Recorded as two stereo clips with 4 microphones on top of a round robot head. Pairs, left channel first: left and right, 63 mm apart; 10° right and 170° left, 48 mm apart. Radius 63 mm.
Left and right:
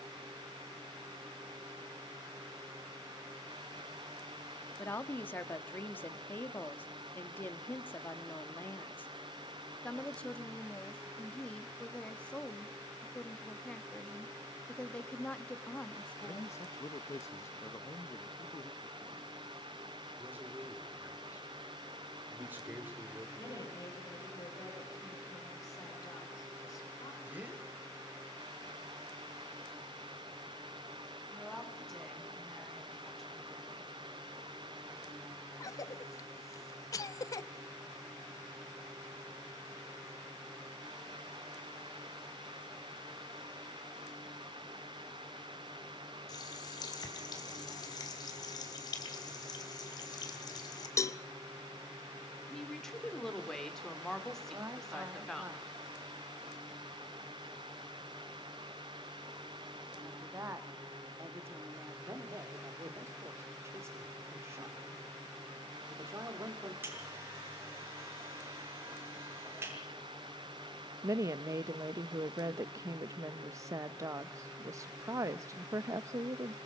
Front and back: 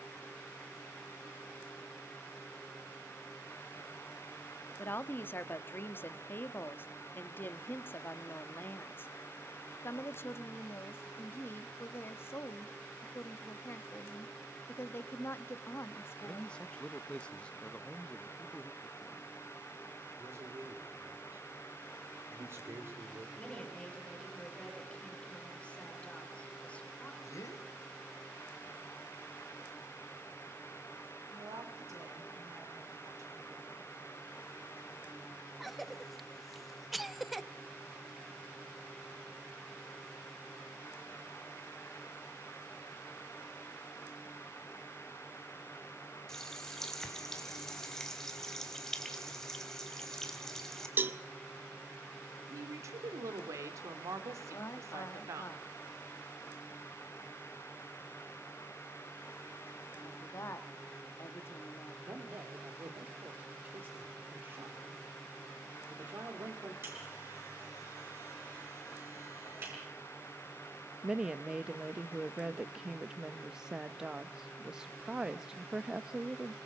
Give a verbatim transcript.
But all these are but dreams and fables, and dim hints of unknown lands. Some of the children removed, indeed, were there solely, according to their parents' version, because they could not get on in Many school. such little places are the homes of the people who perform. Beach games we work with. Many of my neighborhood were better to playing sad dogs was property. Yeah. Throughout the day, Marion kept her room. He retreated a little way to a marble seat I, beside the I, fountain. I. After that, every time a man One day I heard that horse chasing him and shot him. But the child went quite quick. Many a maiden lady who had read that Cambridge men were sad dogs was surprised, and perhaps a little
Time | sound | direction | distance
4.8 | a woman speaking | 30° left | 1.4 m
9.8 | a woman speaking | 20° left | 1.5 m
16.2 | a man speaking | 55° left | 0.7 m
20.2 | a man speaking | 150° right | 3.5 m
23.4 | a woman speaking | 55° left | 9.5 m
27.2 | a man speaking | 25° right | 3.5 m
31.3 | a woman speaking | 175° left | 7 m
35.6 | a cough | 80° left | 1.3 m
46.3 | a running tap | 70° left | 3.5 m
51.0 | a cowbell | 125° left | 1.1 m
52.5 | a woman speaking | 175° left | 2.5 m
54.5 | a woman speaking | 35° right | 2 m
60.0 | a woman speaking | 40° right | 2.0 m
62.0 | a man speaking | 135° right | 2 m
66.8 | a buzzer | 145° right | 6.5 m
71.0 | a woman speaking | 115° right | 0.6 m